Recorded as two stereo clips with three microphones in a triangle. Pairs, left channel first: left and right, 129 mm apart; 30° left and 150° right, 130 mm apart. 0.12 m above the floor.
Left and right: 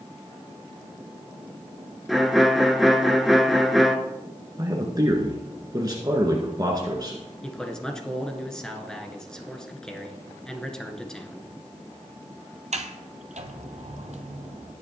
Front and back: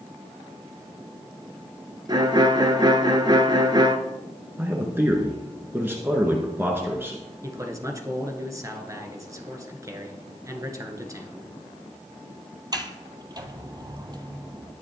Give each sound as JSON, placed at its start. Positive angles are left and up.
{"t": 2.1, "sound": "a violin", "azimuth_deg": 180, "distance_m": 1.0}
{"t": 4.6, "sound": "a man speaking", "azimuth_deg": -95, "distance_m": 1.7}
{"t": 7.4, "sound": "a man speaking", "azimuth_deg": 170, "distance_m": 1.5}
{"t": 12.7, "sound": "a sliding door", "azimuth_deg": -95, "distance_m": 1.0}